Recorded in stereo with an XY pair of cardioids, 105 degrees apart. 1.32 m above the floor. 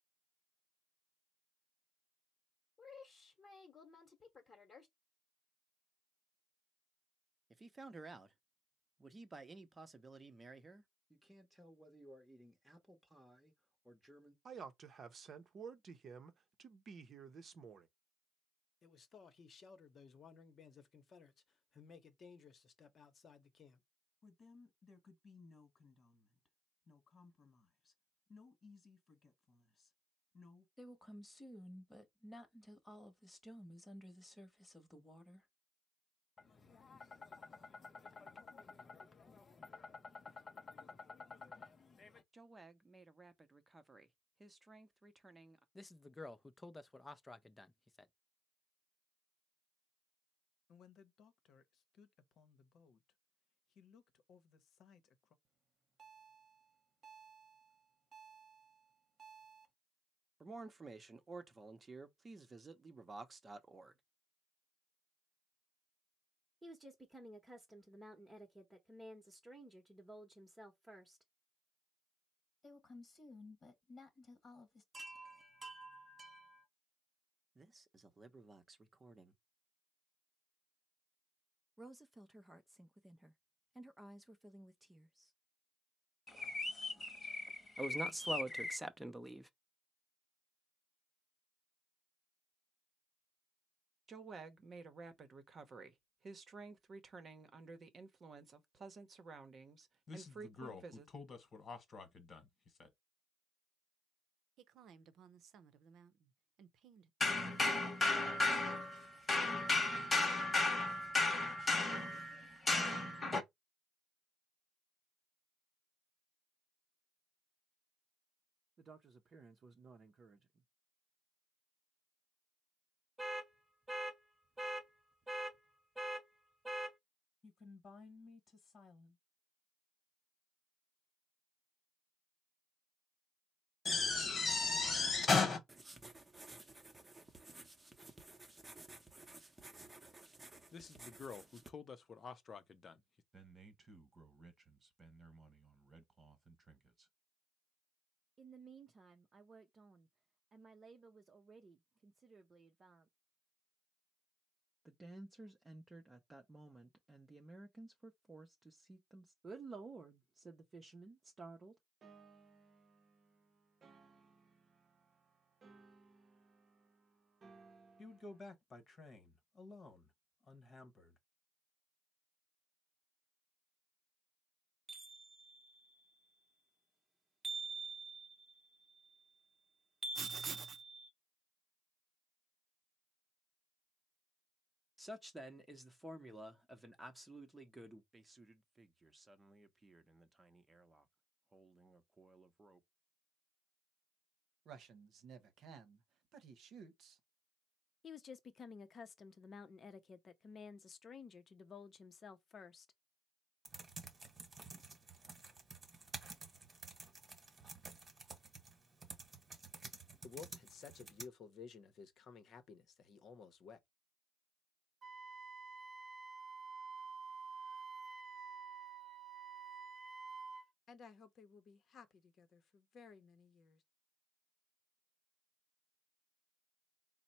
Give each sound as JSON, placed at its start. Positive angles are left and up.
{"t": 2.8, "sound": "a woman speaking", "azimuth_deg": 40, "distance_m": 1.1}
{"t": 7.5, "sound": "a man speaking", "azimuth_deg": -20, "distance_m": 0.7}
{"t": 11.1, "sound": "a man speaking", "azimuth_deg": 0, "distance_m": 0.9}
{"t": 14.4, "sound": "a man speaking", "azimuth_deg": -45, "distance_m": 0.7}
{"t": 18.8, "sound": "a man speaking", "azimuth_deg": 50, "distance_m": 0.9}
{"t": 24.2, "sound": "a woman speaking", "azimuth_deg": 45, "distance_m": 1.4}
{"t": 30.8, "sound": "a woman speaking", "azimuth_deg": 15, "distance_m": 1.1}
{"t": 36.4, "sound": "tapping", "azimuth_deg": 35, "distance_m": 0.6}
{"t": 42.3, "sound": "a woman speaking", "azimuth_deg": -15, "distance_m": 0.7}
{"t": 45.8, "sound": "a man speaking", "azimuth_deg": 20, "distance_m": 0.5}
{"t": 50.7, "sound": "a man speaking", "azimuth_deg": 65, "distance_m": 0.8}
{"t": 55.5, "sound": "a bell", "azimuth_deg": -40, "distance_m": 1.0}
{"t": 60.4, "sound": "a man speaking", "azimuth_deg": -25, "distance_m": 0.8}
{"t": 66.6, "sound": "a woman speaking", "azimuth_deg": -10, "distance_m": 1.0}
{"t": 72.6, "sound": "a woman speaking", "azimuth_deg": 45, "distance_m": 1.3}
{"t": 74.9, "sound": "a chime", "azimuth_deg": -25, "distance_m": 1.4}
{"t": 77.5, "sound": "a man speaking", "azimuth_deg": -25, "distance_m": 0.8}
{"t": 81.8, "sound": "a woman speaking", "azimuth_deg": -5, "distance_m": 0.5}
{"t": 86.3, "sound": "a bird", "azimuth_deg": 20, "distance_m": 1.1}
{"t": 87.8, "sound": "a man speaking", "azimuth_deg": -5, "distance_m": 0.6}
{"t": 94.1, "sound": "a woman speaking", "azimuth_deg": -40, "distance_m": 0.8}
{"t": 100.1, "sound": "a man speaking", "azimuth_deg": 45, "distance_m": 1.3}
{"t": 104.6, "sound": "a woman speaking", "azimuth_deg": -65, "distance_m": 0.6}
{"t": 107.2, "sound": "hammering", "azimuth_deg": 25, "distance_m": 1.1}
{"t": 118.8, "sound": "a man speaking", "azimuth_deg": -40, "distance_m": 0.6}
{"t": 123.2, "sound": "an alarm", "azimuth_deg": -10, "distance_m": 1.1}
{"t": 127.4, "sound": "a woman speaking", "azimuth_deg": 40, "distance_m": 1.3}
{"t": 133.8, "sound": "a door slam", "azimuth_deg": 40, "distance_m": 1.3}
{"t": 135.7, "sound": "writing", "azimuth_deg": -15, "distance_m": 0.8}
{"t": 140.7, "sound": "a man speaking", "azimuth_deg": 45, "distance_m": 0.6}
{"t": 143.3, "sound": "a man speaking", "azimuth_deg": -30, "distance_m": 1.3}
{"t": 148.4, "sound": "a woman speaking", "azimuth_deg": -35, "distance_m": 0.6}
{"t": 154.8, "sound": "a woman speaking", "azimuth_deg": -15, "distance_m": 0.6}
{"t": 159.4, "sound": "a woman speaking", "azimuth_deg": -30, "distance_m": 0.6}
{"t": 162.0, "sound": "a piano", "azimuth_deg": -40, "distance_m": 0.7}
{"t": 168.0, "sound": "a man speaking", "azimuth_deg": 40, "distance_m": 1.3}
{"t": 174.9, "sound": "a chime", "azimuth_deg": -20, "distance_m": 0.9}
{"t": 180.2, "sound": "writing", "azimuth_deg": -40, "distance_m": 0.5}
{"t": 185.0, "sound": "a man speaking", "azimuth_deg": -5, "distance_m": 0.8}
{"t": 188.1, "sound": "a man speaking", "azimuth_deg": -20, "distance_m": 0.8}
{"t": 194.7, "sound": "a man speaking", "azimuth_deg": -65, "distance_m": 0.9}
{"t": 198.0, "sound": "a woman speaking", "azimuth_deg": 45, "distance_m": 0.6}
{"t": 203.7, "sound": "typing on a keyboard", "azimuth_deg": -30, "distance_m": 1.2}
{"t": 210.2, "sound": "a man speaking", "azimuth_deg": 60, "distance_m": 0.8}
{"t": 215.0, "sound": "a flute", "azimuth_deg": -40, "distance_m": 1.1}
{"t": 220.9, "sound": "a woman speaking", "azimuth_deg": 55, "distance_m": 0.8}